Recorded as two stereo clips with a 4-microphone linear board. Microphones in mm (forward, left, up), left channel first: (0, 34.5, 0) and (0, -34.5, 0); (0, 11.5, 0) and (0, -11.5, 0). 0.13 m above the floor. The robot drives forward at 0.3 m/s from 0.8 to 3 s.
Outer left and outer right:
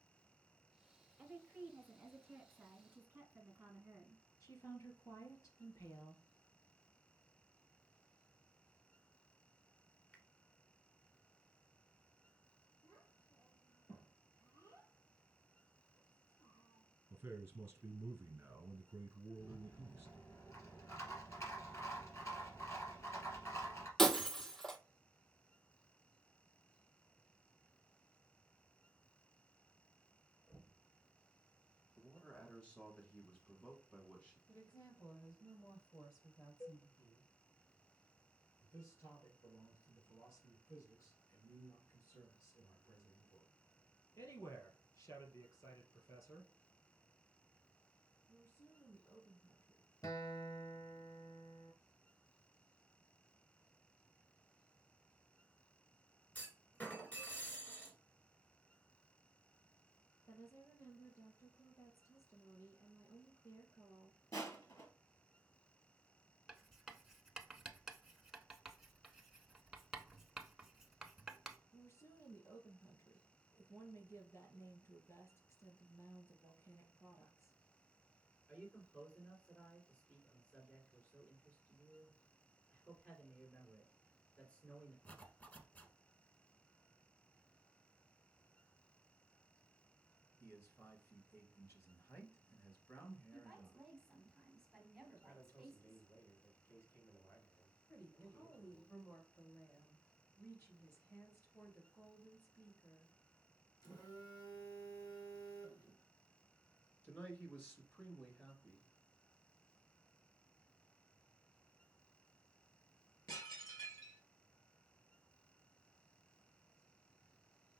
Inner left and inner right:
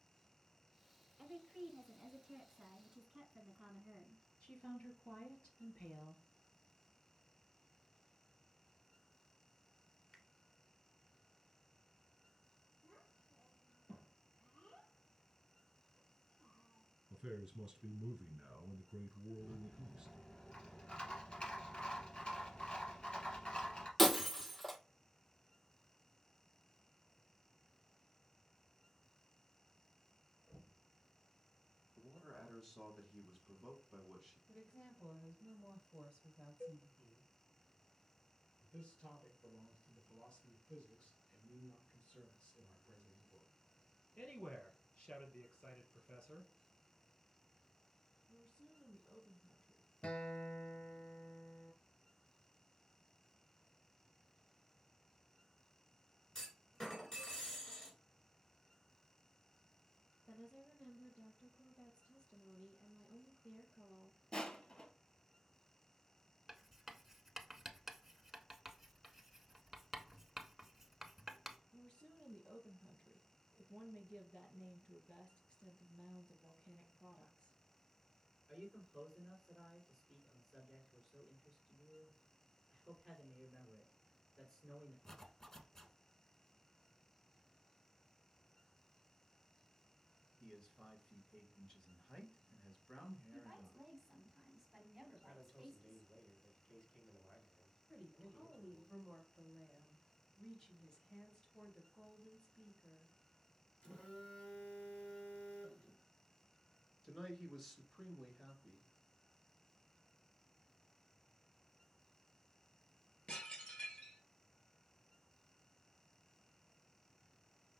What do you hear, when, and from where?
1.2 s a woman speaking: 25° right (ahead or behind), 1.5 m
4.4 s a woman speaking: 55° left (ahead or behind), 2.5 m
10.1 s a finger snap: 20° left (ahead or behind), 1.5 m
12.8 s a child speaking: 55° left (ahead or behind), 2.5 m
17.1 s a man speaking: 30° right (ahead or behind), 1.3 m
19.4 s a rattle: 50° left (ahead or behind), 2 m
24.0 s breaking glass: 5° left (ahead or behind), 0.7 m
30.5 s knocking: 65° left (ahead or behind), 2 m
32.0 s a man speaking: 15° left (ahead or behind), 1.1 m
34.5 s a woman speaking: 60° left (ahead or behind), 3 m
36.6 s a cowbell: 55° left (ahead or behind), 1.5 m
38.6 s a man speaking: 60° left (ahead or behind), 3 m
44.2 s a man speaking: 55° left (ahead or behind), 2.5 m
48.3 s a woman speaking: 50° left (ahead or behind), 2.5 m
50.0 s a guitar: 60° left (ahead or behind), 0.9 m
56.4 s a clunk: 25° left (ahead or behind), 1.8 m
60.3 s a woman speaking: 45° left (ahead or behind), 2.5 m
64.3 s crushing: 50° left (ahead or behind), 0.8 m
66.5 s writing: 5° right (ahead or behind), 0.7 m
71.7 s a woman speaking: 50° left (ahead or behind), 2.5 m
78.5 s a man speaking: 15° left (ahead or behind), 1.7 m
85.0 s a zipper: 25° left (ahead or behind), 0.7 m
90.4 s a man speaking: 40° left (ahead or behind), 1.5 m
93.3 s a woman speaking: 5° left (ahead or behind), 1.8 m
95.0 s a man speaking: 45° left (ahead or behind), 1.9 m
97.9 s a woman speaking: 40° left (ahead or behind), 1.9 m
103.8 s a phone buzzing: 80° left, 3 m
107.0 s a man speaking: 25° left (ahead or behind), 1.5 m
113.3 s dishes clattering: 60° left (ahead or behind), 1.5 m